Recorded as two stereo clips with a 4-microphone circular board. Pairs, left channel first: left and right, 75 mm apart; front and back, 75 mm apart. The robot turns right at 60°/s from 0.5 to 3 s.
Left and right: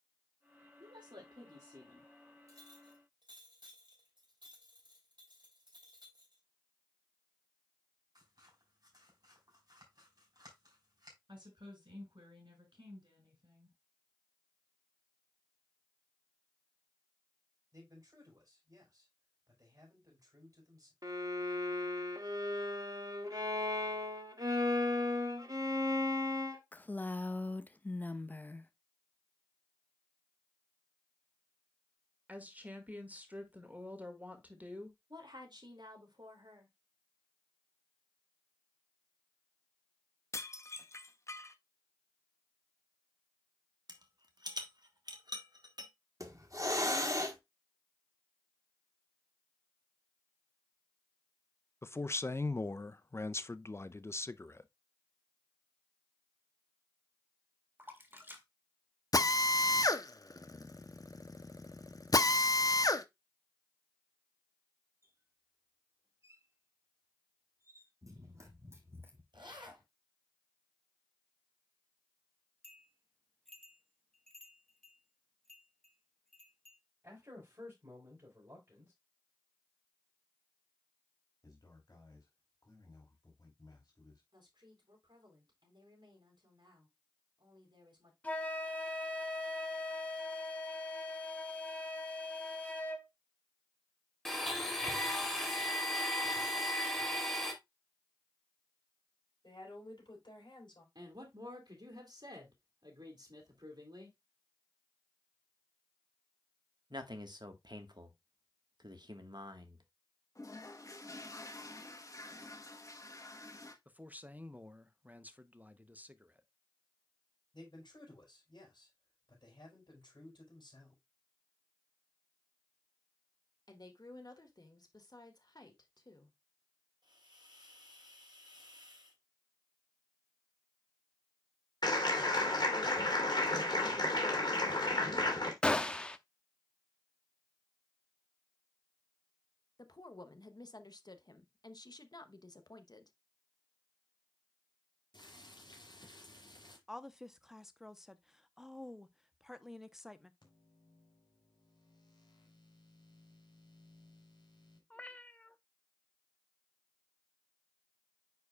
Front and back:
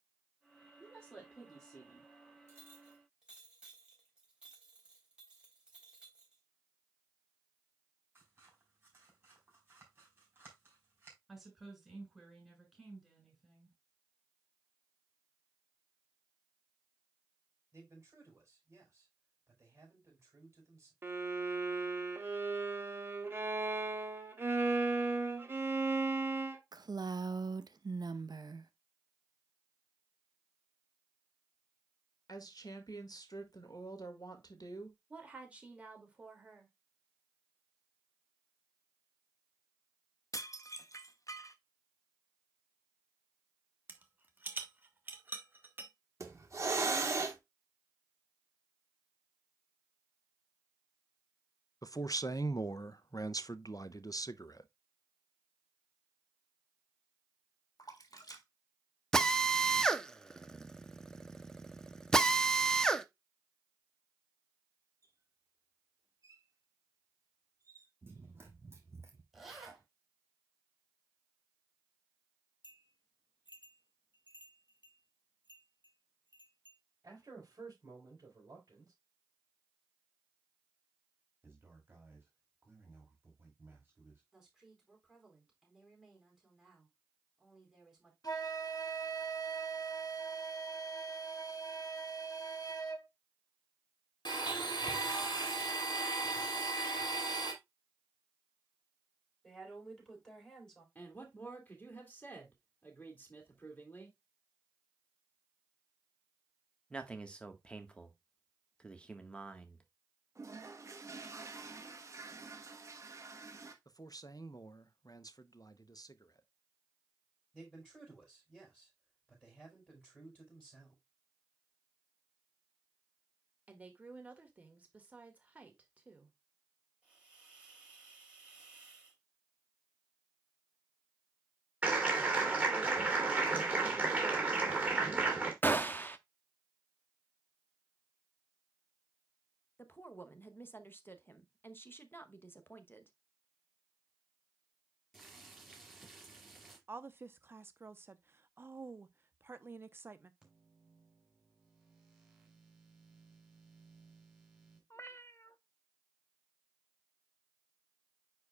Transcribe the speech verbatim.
You must let Piggy see them. I suppose the inquiry never came to anything. They've been true to us, yes, but they haven't been true to themselves. Cloud number. As champions stripped and oiled are wont to do, what had she now before her? Before saying more, Ransford lighted a cigarette. After a first moment of reluctance, his dark eyes glaring out of the white mask of his... Thus creeds were prevalent, and they remain until now. Only there is much... They had only to put their hands on. And what more could you have said? Agreed Smith approvingly. Nothing is so painful to the human mind. Before saying more, Ransford lighted a cigarette. They've been true to us, yes, but they haven't been true to themselves. And they grew in other things besides height, too. The poor woman had misunderstood him, and she should not be disappointed. All the fifth-class girls said, "Oh," partly in excitement.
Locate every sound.
0.8 s a woman speaking: 95° right, 2 m; by 2.1 s 20° right, 2 m
2.5 s a clink: 135° right, 3.5 m; by 6.4 s 105° right, 3.5 m
8.2 s scissors: 125° right, 4 m
11.3 s a woman speaking: 95° right, 5 m
17.7 s a man speaking: 130° right, 4.5 m
21.0 s a violin: 125° right, 1.2 m
26.7 s a woman speaking: 155° left, 0.8 m
32.3 s a woman speaking: 25° right, 1.7 m
35.1 s a woman speaking: 110° right, 2.5 m
40.3 s dishes clattering: 40° left, 0.7 m
43.9 s a rattle: 115° right, 1.2 m
46.2 s a hiss: 135° right, 1.3 m
51.8 s a man speaking: 35° left, 0.5 m
57.8 s a splash: 30° right, 1.7 m
59.1 s a drill: 75° left, 0.7 m
65.0 s a squeak: 140° right, 1.2 m
68.0 s running footsteps: 125° right, 2 m; by 69.2 s 145° right, 1.6 m
69.3 s a zipper: 95° right, 5 m
72.6 s a bell: 5° left, 1.3 m
77.0 s a man speaking: 140° right, 4 m
81.4 s a man speaking: 120° left, 2.5 m
84.3 s a woman speaking: 100° right, 4.5 m
88.2 s a flute: 20° left, 1.4 m
94.2 s a blender: 5° left, 2.5 m
99.4 s a woman speaking: 80° left, 4.5 m
101.0 s a man speaking: 70° right, 2.5 m
106.9 s a man speaking: 75° right, 1.3 m
110.3 s a toilet flushing: 135° left, 1.1 m
113.8 s a man speaking: 25° right, 0.7 m
117.5 s a man speaking: 75° left, 4.5 m
123.7 s a woman speaking: 110° left, 1.8 m
127.0 s a hiss: 110° right, 4.5 m
131.8 s a clap: 110° left, 2.5 m
135.6 s a gunshot: 25° left, 0.6 m
139.8 s a woman speaking: 60° left, 0.8 m
145.1 s boiling: 90° left, 3.5 m
146.9 s a woman speaking: 170° right, 0.6 m
150.4 s a microwave: 100° left, 3.5 m
154.9 s a cat meowing: 25° left, 0.6 m